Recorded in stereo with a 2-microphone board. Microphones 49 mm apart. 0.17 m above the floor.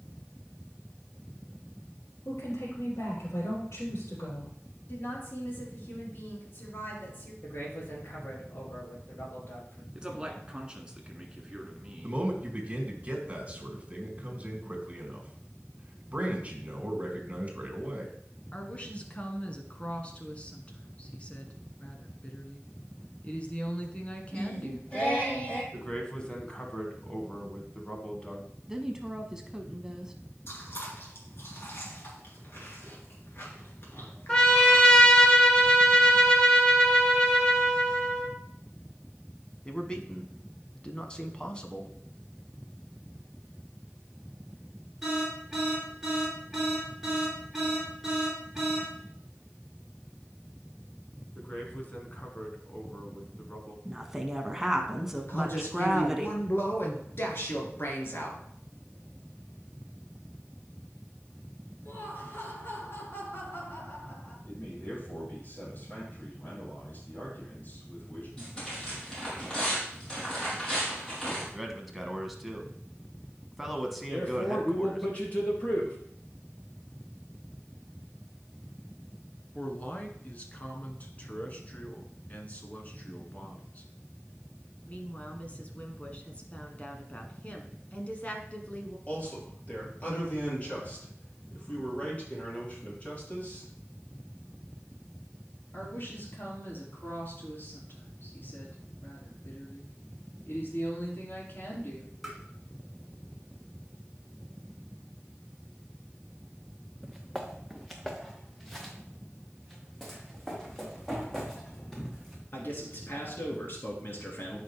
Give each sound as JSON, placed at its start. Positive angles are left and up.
{"t": 2.2, "sound": "a woman speaking", "side_deg": 70, "distance_m": 3.5}
{"t": 4.9, "sound": "a woman speaking", "side_deg": 50, "distance_m": 3.5}
{"t": 7.4, "sound": "a man speaking", "side_deg": 55, "distance_m": 3.0}
{"t": 9.9, "sound": "a man speaking", "side_deg": -15, "distance_m": 1.6}
{"t": 12.0, "sound": "a man speaking", "side_deg": -30, "distance_m": 1.9}
{"t": 18.5, "sound": "a woman speaking", "side_deg": 30, "distance_m": 1.6}
{"t": 24.3, "sound": "singing", "side_deg": 25, "distance_m": 4.5}
{"t": 25.7, "sound": "a man speaking", "side_deg": 20, "distance_m": 1.6}
{"t": 28.7, "sound": "a woman speaking", "side_deg": -10, "distance_m": 1.0}
{"t": 30.5, "sound": "chewing", "side_deg": 55, "distance_m": 3.0}
{"t": 34.3, "sound": "a trumpet", "side_deg": 15, "distance_m": 1.5}
{"t": 39.6, "sound": "a man speaking", "side_deg": 20, "distance_m": 1.1}
{"t": 45.0, "sound": "an alarm", "side_deg": -5, "distance_m": 3.5}
{"t": 51.4, "sound": "a man speaking", "side_deg": 35, "distance_m": 1.6}
{"t": 53.9, "sound": "a woman speaking", "side_deg": -5, "distance_m": 1.2}
{"t": 55.3, "sound": "a man speaking", "side_deg": 55, "distance_m": 2.5}
{"t": 61.9, "sound": "laughter", "side_deg": 50, "distance_m": 3.5}
{"t": 64.5, "sound": "a man speaking", "side_deg": 40, "distance_m": 5.5}
{"t": 68.4, "sound": "tearing paper", "side_deg": 15, "distance_m": 5.0}
{"t": 71.5, "sound": "a man speaking", "side_deg": 0, "distance_m": 1.1}
{"t": 74.1, "sound": "a man speaking", "side_deg": 30, "distance_m": 3.0}
{"t": 79.5, "sound": "a man speaking", "side_deg": 35, "distance_m": 1.6}
{"t": 84.9, "sound": "a woman speaking", "side_deg": 30, "distance_m": 1.3}
{"t": 89.1, "sound": "a man speaking", "side_deg": 30, "distance_m": 4.0}
{"t": 95.7, "sound": "a woman speaking", "side_deg": 45, "distance_m": 4.5}
{"t": 102.2, "sound": "tapping", "side_deg": -5, "distance_m": 2.0}
{"t": 107.0, "sound": "footsteps", "side_deg": -5, "distance_m": 1.1}
{"t": 112.5, "sound": "a man speaking", "side_deg": 50, "distance_m": 3.0}